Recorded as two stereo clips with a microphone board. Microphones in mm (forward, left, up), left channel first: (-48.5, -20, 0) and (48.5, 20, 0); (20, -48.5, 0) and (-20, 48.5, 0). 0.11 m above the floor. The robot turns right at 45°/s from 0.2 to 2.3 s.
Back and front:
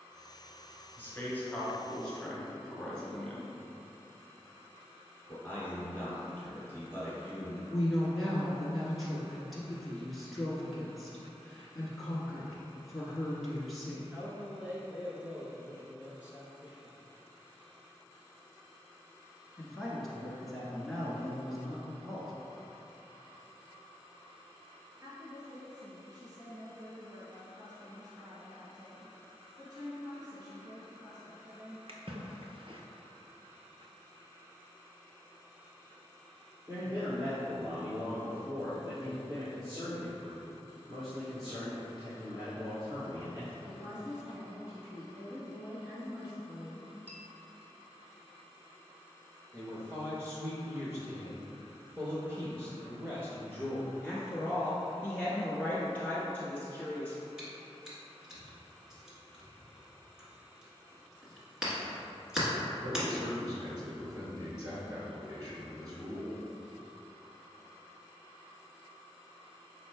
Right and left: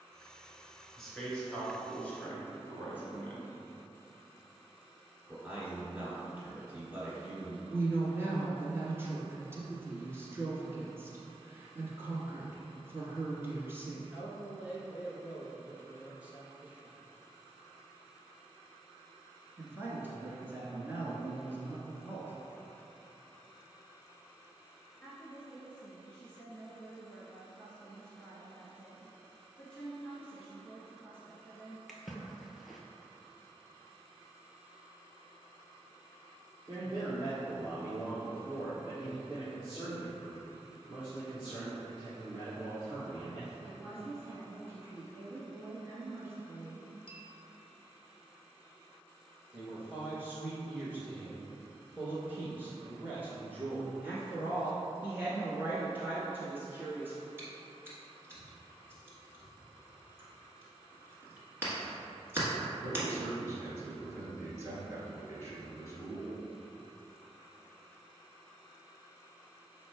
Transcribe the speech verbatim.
Spacecraft full strength at the rising wind. Well, I am not Cherokee, but a human. We know now the natural antipathy you strove against and conquered for her dear sake. Out in the lake lay a boat on which Rourke sat fishing. If I were to break this atom now, you must not repulse. After this little scene, she said no further word about crossing his tribe that day, but turned the conversation towards the prospect of an... There had been a medical lobby long before, but it had been a conservative group, mostly concerned with protecting medical autonomy and ethics. It was this town that you treat every boy unmercifully. They were five sweet years to him, full of peace and rest and joy. After all, he had no right or title to this curious... Many circumstances prevent the exact application of this rule.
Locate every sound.
1.0 s a man speaking: 150° right, 1.2 m; by 3.5 s 90° right, 1.2 m
5.3 s a man speaking: 165° left, 1.6 m
7.7 s a woman speaking: 115° left, 1.3 m
14.1 s a man speaking: 65° left, 1.1 m
19.6 s a man speaking: 115° left, 1.1 m
25.0 s a woman speaking: 15° left, 1.9 m
31.9 s a splash: 20° left, 0.7 m
36.7 s a man speaking: 65° left, 2.0 m
43.6 s a woman speaking: 90° left, 1.2 m
47.1 s a bell: 85° right, 0.8 m
49.5 s a man speaking: 65° left, 1.3 m
54.0 s a woman speaking: 145° left, 1.2 m
57.4 s chewing: 100° left, 1.4 m
62.8 s a man speaking: 60° left, 1.8 m